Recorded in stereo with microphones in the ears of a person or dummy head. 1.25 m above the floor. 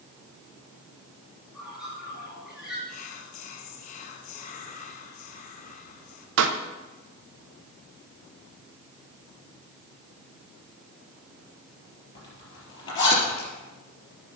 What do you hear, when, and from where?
1.5 s a bird: centre (ahead or behind), 3.5 m
2.9 s whispering: 55° left (ahead or behind), 1.2 m
6.4 s a pop: 70° right (ahead or behind), 0.7 m
12.2 s a zipper: 30° left (ahead or behind), 4.5 m